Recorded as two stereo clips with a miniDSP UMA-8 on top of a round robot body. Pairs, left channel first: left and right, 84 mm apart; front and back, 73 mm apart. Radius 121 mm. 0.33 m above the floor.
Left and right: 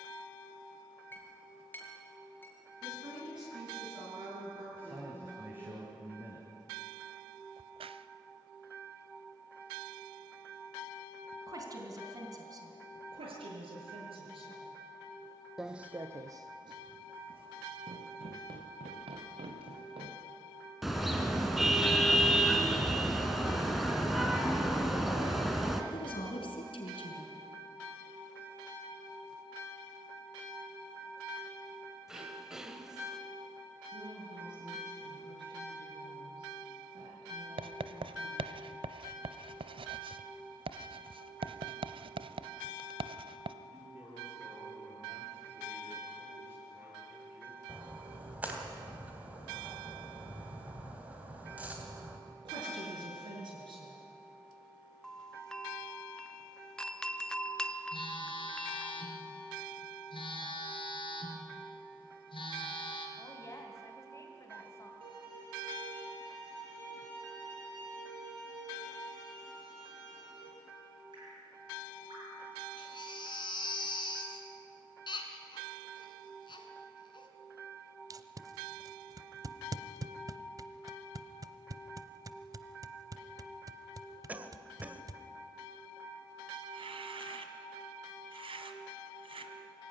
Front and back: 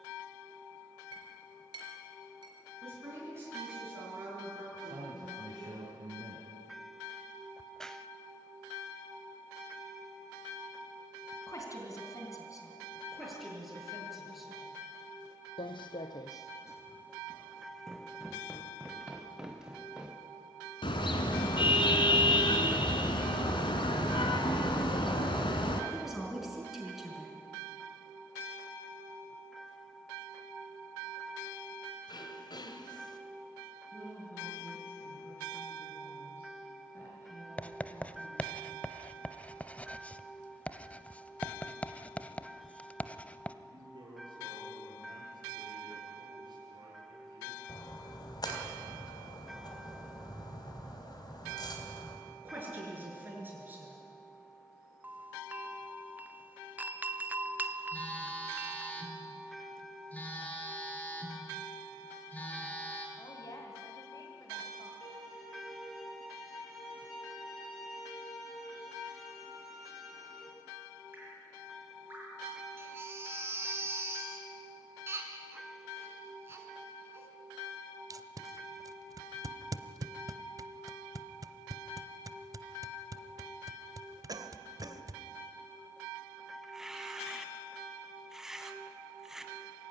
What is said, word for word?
Silence may show up any minute. Question is offensive, sir. Question is offensive, sir. Then staircase. Here's all we've said to each other. Question is offensive, sir. Oh yes, I was waiting for that song.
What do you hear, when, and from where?
1.1 s a clink: 160° left, 4.5 m
2.8 s a woman speaking: 120° right, 7 m
4.7 s a man speaking: 155° right, 2.5 m
7.6 s a crack: 85° right, 0.6 m
11.3 s a woman speaking: 45° right, 3.5 m
12.9 s a woman speaking: 90° right, 8 m
15.6 s footsteps: 5° right, 0.8 m; by 20.1 s 100° right, 2.5 m
20.8 s a car horn: straight ahead, 2 m
25.9 s a woman speaking: 95° left, 5 m
32.1 s throat clearing: 5° right, 1.7 m
33.9 s a woman speaking: 60° right, 7 m
37.6 s writing: 75° right, 0.7 m
43.6 s a woman speaking: 155° right, 8.5 m
47.7 s a splash: 20° right, 3 m
52.3 s a woman speaking: 115° right, 8 m
55.0 s a doorbell: 160° left, 1.3 m
57.9 s a phone buzzing: 70° left, 4.5 m
63.2 s a woman speaking: 35° left, 3.5 m
65.0 s a violin: 90° right, 9 m
71.1 s dripping: 115° right, 8.5 m
72.8 s a baby crying: 120° left, 2.5 m
78.1 s tape being pulled: 140° right, 0.7 m
84.3 s a cough: 160° right, 1.8 m
86.6 s tearing paper: 95° right, 1.6 m